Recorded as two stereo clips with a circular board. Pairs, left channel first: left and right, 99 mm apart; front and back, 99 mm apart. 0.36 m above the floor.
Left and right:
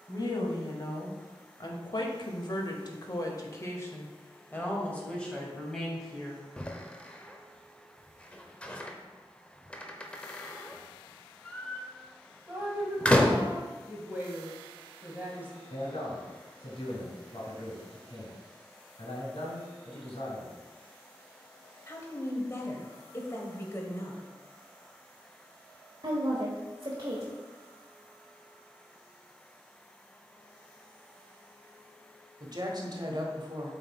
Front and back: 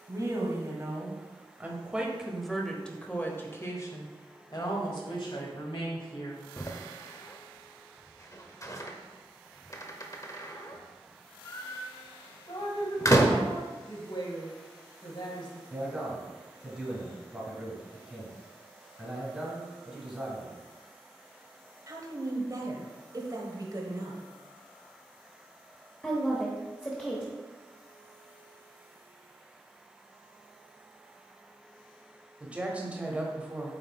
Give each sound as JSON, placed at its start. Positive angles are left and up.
{"t": 0.1, "sound": "a woman speaking", "azimuth_deg": 130, "distance_m": 1.9}
{"t": 6.6, "sound": "a door slam", "azimuth_deg": 20, "distance_m": 0.7}
{"t": 12.5, "sound": "a woman speaking", "azimuth_deg": -25, "distance_m": 2.0}
{"t": 15.7, "sound": "a man speaking", "azimuth_deg": 95, "distance_m": 2.5}
{"t": 21.9, "sound": "a woman speaking", "azimuth_deg": 145, "distance_m": 1.4}
{"t": 26.0, "sound": "a woman speaking", "azimuth_deg": -75, "distance_m": 1.3}
{"t": 32.4, "sound": "a woman speaking", "azimuth_deg": -110, "distance_m": 1.3}